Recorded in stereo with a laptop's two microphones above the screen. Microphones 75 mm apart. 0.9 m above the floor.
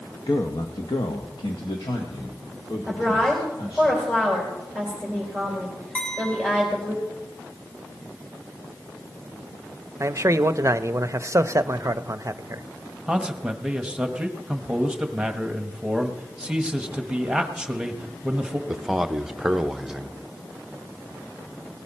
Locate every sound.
0.3 s a man speaking: 60° left (ahead or behind), 0.6 m; by 3.9 s 80° left, 2.5 m
2.9 s a woman speaking: 15° left (ahead or behind), 4 m
6.0 s a clink: 15° left (ahead or behind), 5.5 m
10.0 s a man speaking: 40° right (ahead or behind), 0.6 m
13.1 s a man speaking: 15° right (ahead or behind), 1.2 m
18.7 s a man speaking: 10° right (ahead or behind), 0.7 m